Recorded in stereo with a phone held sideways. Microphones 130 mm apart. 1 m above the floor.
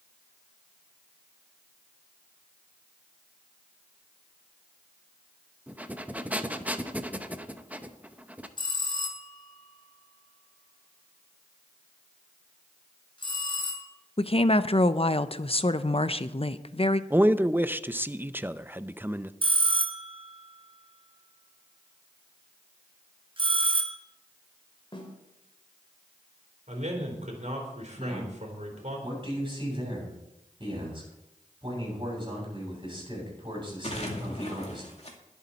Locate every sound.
5.7 s breathing: 10° right (ahead or behind), 0.8 m
8.6 s a bell: 35° left (ahead or behind), 3 m
14.2 s a woman speaking: 45° left (ahead or behind), 0.6 m
17.1 s a man speaking: 15° right (ahead or behind), 0.5 m
19.4 s a bell: 40° right (ahead or behind), 1.1 m
24.9 s a snare drum: 40° left (ahead or behind), 2.5 m
26.7 s a man speaking: 60° right (ahead or behind), 4 m
28.0 s a man speaking: 35° right (ahead or behind), 8.5 m
33.8 s a splash: 50° left (ahead or behind), 2 m